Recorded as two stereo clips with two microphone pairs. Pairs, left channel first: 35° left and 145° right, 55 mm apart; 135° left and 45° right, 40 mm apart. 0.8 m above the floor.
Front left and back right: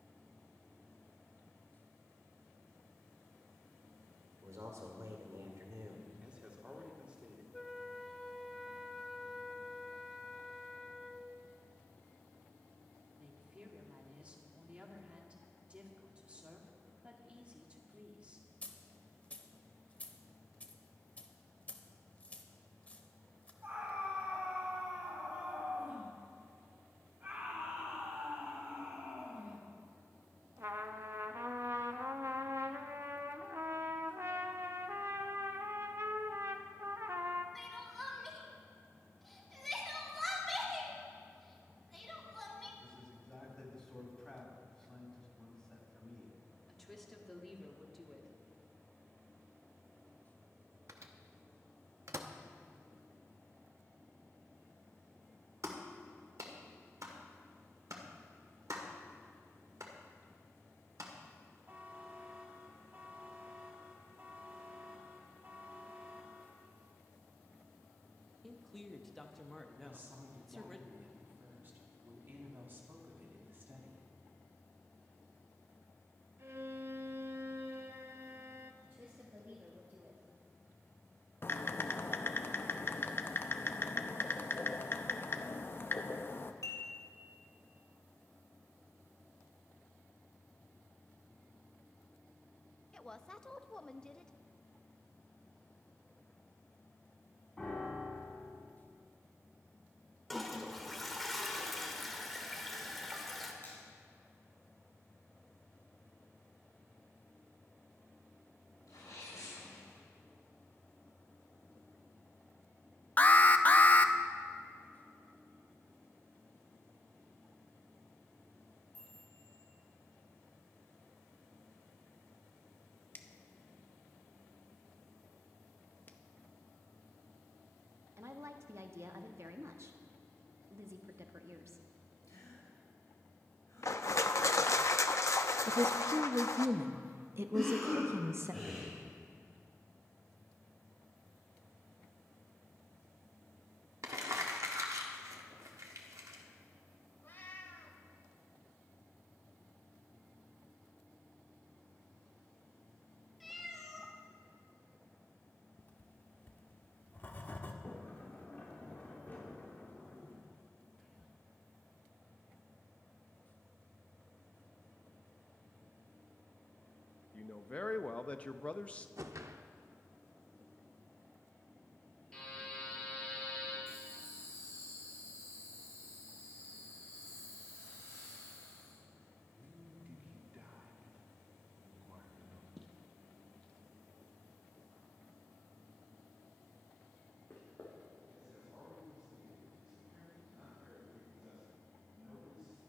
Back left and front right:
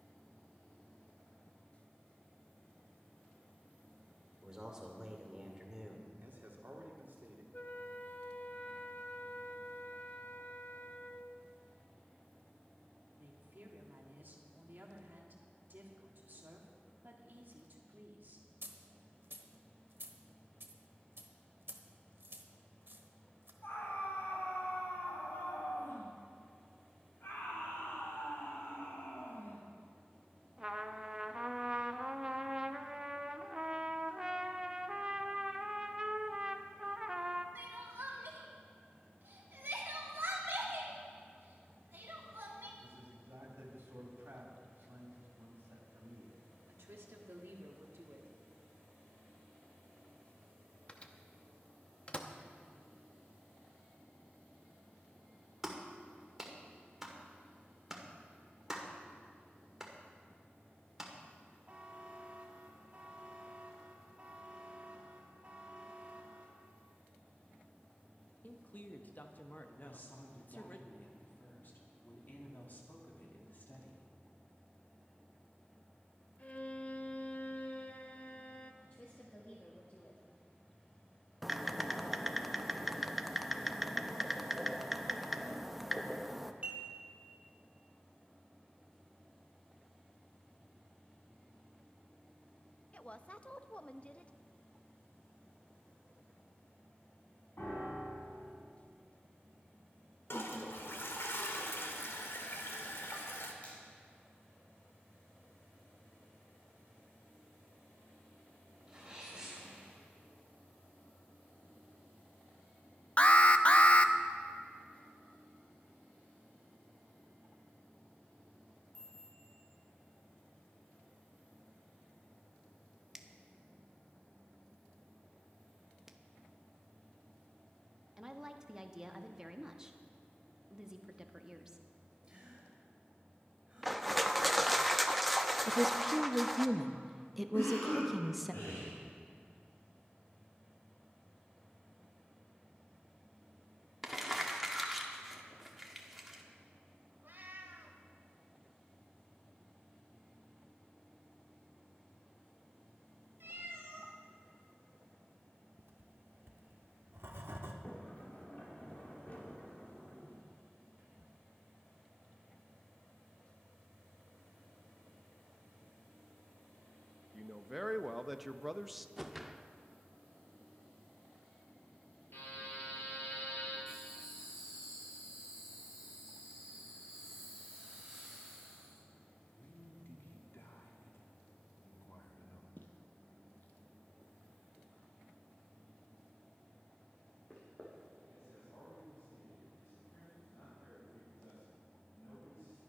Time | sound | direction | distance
4.4 | a man speaking | 120° right | 2.5 m
6.2 | a man speaking | 75° right | 1.9 m
7.5 | a flute | 115° left | 0.7 m
13.2 | a woman speaking | 80° right | 1.7 m
18.6 | a dropped coin | 30° right | 1.1 m
23.6 | a scream | 155° left | 4.5 m
30.6 | a trumpet | 115° right | 0.7 m
37.5 | crying | 55° right | 2 m
42.8 | a man speaking | 45° right | 2.5 m
46.7 | a woman speaking | 50° right | 1.4 m
50.9 | a microwave | 165° right | 0.9 m
55.6 | a clap | 125° right | 1.7 m
61.7 | a buzzer | 95° right | 2 m
68.4 | a man speaking | 120° left | 1.0 m
69.8 | a woman speaking | 170° left | 2 m
76.4 | a violin | 175° right | 0.9 m
78.8 | a woman speaking | 170° left | 1.6 m
81.4 | typing on a keyboard | 40° left | 0.6 m
86.6 | dishes clattering | 15° left | 2.5 m
92.9 | a woman speaking | 105° left | 0.5 m
97.6 | a piano | 115° left | 5.5 m
100.3 | a toilet flushing | 125° left | 1.5 m
103.6 | a finger snap | 85° left | 4.5 m
108.9 | a sneeze | 25° left | 3.5 m
113.2 | an alarm | 85° left | 0.5 m
118.9 | a chime | 90° left | 5 m
123.1 | a finger snap | 30° left | 0.8 m
128.2 | a woman speaking | 115° right | 1.0 m
132.2 | a gasp | 20° left | 4.5 m
133.8 | crushing | 45° left | 0.6 m
135.7 | a woman speaking | 130° right | 0.7 m
137.5 | a cough | 120° left | 3 m
144.0 | crumpling | 130° right | 1.4 m
147.2 | a cat meowing | 15° right | 1.4 m
153.4 | a cat meowing | 55° right | 2 m
155.8 | writing | 25° right | 1.0 m
157.8 | a sliding door | 90° left | 2.5 m
161.0 | whispering | 55° right | 0.7 m
167.3 | a man speaking | 35° left | 0.5 m
169.2 | a whoosh | 130° right | 0.6 m
172.3 | a buzzer | 110° left | 5 m
173.8 | laughter | 35° left | 4.5 m
179.6 | a man speaking | 150° left | 1.4 m
182.8 | footsteps | 120° left | 1.4 m
188.3 | a man speaking | 145° left | 4 m